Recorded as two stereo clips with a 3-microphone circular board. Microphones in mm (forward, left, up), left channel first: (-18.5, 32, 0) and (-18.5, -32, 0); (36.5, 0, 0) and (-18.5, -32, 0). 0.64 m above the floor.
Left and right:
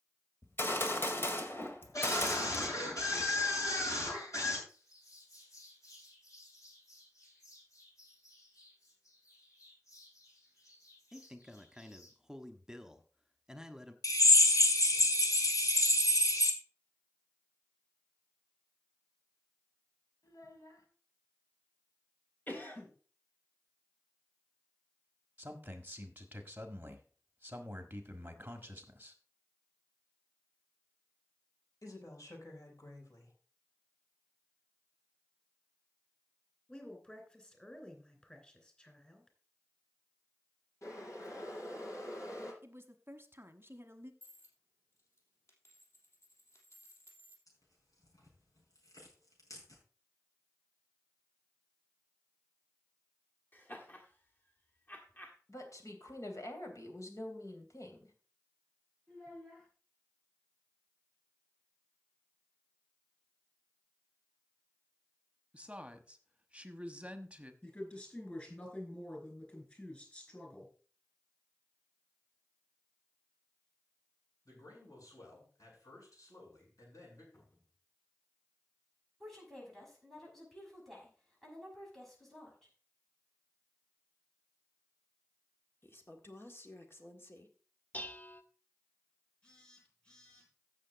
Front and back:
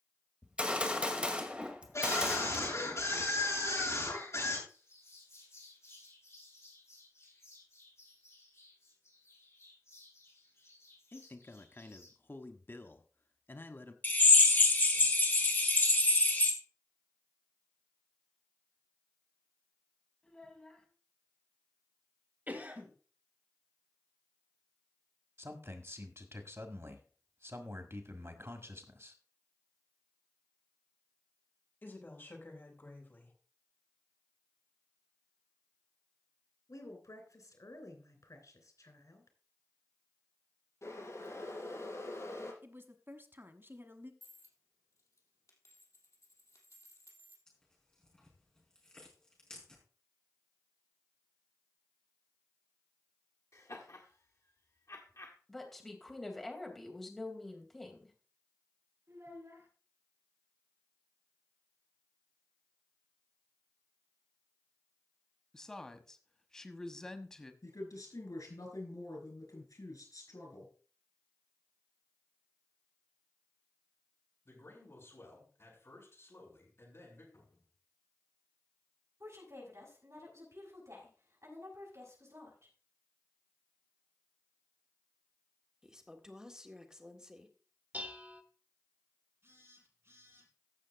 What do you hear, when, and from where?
0.4 s a gunshot: 140° left, 1.9 m
1.9 s a scream: 65° left, 8 m
4.7 s a bird: 70° left, 6 m
11.1 s a man speaking: 10° right, 1.0 m
14.0 s a drill: 85° left, 2.0 m
20.2 s a child speaking: 105° left, 3.5 m
22.5 s a cough: 150° left, 3 m
25.4 s a man speaking: 140° right, 1.6 m
31.8 s a woman speaking: 85° left, 3.5 m
36.7 s a woman speaking: 20° left, 3 m
40.8 s boiling: 60° left, 8 m
42.6 s a woman speaking: 115° right, 1.2 m
44.2 s a dropped coin: 55° left, 3 m
47.5 s tearing paper: 110° left, 4.5 m
53.5 s laughter: 40° left, 1.5 m
55.5 s a woman speaking: 115° left, 3 m
59.1 s a child speaking: 170° left, 6.5 m
65.5 s a woman speaking: 40° right, 1.0 m
67.6 s a woman speaking: 25° left, 5 m
74.5 s a man speaking: 70° left, 7.5 m
77.3 s a cupboard door: 55° left, 7.5 m
79.2 s a woman speaking: 175° left, 6 m
85.8 s a woman speaking: 135° left, 1.8 m
87.9 s dishes clattering: 150° left, 1.0 m
89.4 s a phone buzzing: 165° left, 7.5 m